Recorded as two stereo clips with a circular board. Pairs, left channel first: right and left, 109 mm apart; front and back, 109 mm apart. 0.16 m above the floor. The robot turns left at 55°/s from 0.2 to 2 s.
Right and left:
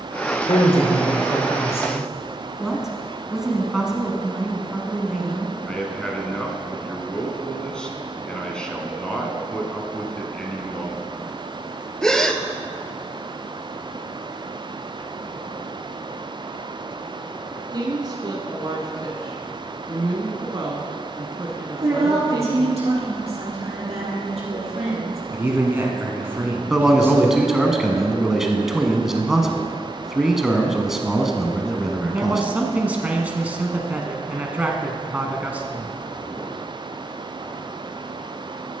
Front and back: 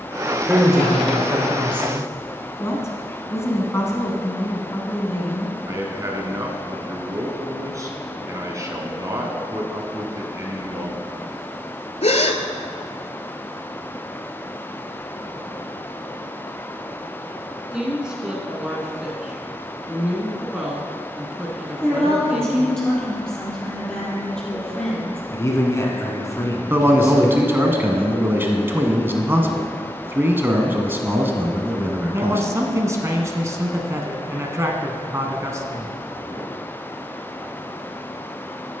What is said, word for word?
told you he would kill Percy. What? Was it impossible to find a properly made one? I have had enough of your willful list, and I shall not put up with it any longer. Clean split a large fish, remove the bone, and put in a We would all continue talking sometime about our mutual friends. And even yet are free. So long as only two terms come in, the relation between is impossible. Three terms are the smallest number that render it possible. There was something strangely sympathetic and attractive about Augustine.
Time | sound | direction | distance
0.5 | a man speaking | 80° right | 3 m
2.6 | a woman speaking | 10° left | 1.2 m
5.7 | a man speaking | 165° right | 1.5 m
12.0 | a gasp | 5° right | 0.7 m
17.7 | a woman speaking | 100° left | 1.5 m
21.8 | a woman speaking | 85° left | 4 m
25.3 | a man speaking | 35° left | 1.8 m
26.7 | a man speaking | 170° left | 1.1 m
32.1 | a man speaking | 155° left | 1.2 m